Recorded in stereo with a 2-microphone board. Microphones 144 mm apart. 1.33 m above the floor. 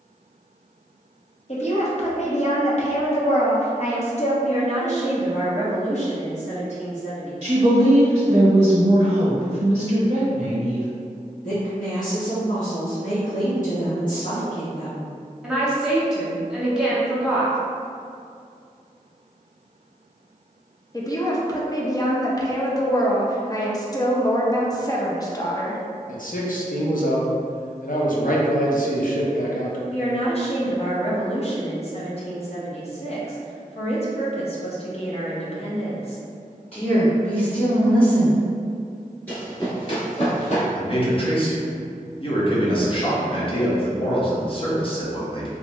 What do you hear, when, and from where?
1.5 s a woman speaking: 50° left (ahead or behind), 0.8 m
4.4 s a woman speaking: 55° left (ahead or behind), 1.1 m
7.4 s a woman speaking: 50° right (ahead or behind), 0.9 m
11.4 s a woman speaking: 65° left (ahead or behind), 1.2 m
15.4 s a woman speaking: 5° right (ahead or behind), 0.6 m
20.9 s a woman speaking: 25° left (ahead or behind), 0.6 m
26.1 s a man speaking: 70° left (ahead or behind), 0.7 m
29.9 s a woman speaking: 45° left (ahead or behind), 0.9 m
36.7 s a woman speaking: 40° left (ahead or behind), 1.3 m
39.3 s running footsteps: 10° left (ahead or behind), 1.3 m; by 40.6 s 55° left (ahead or behind), 2.5 m
40.7 s a man speaking: 40° left (ahead or behind), 1.0 m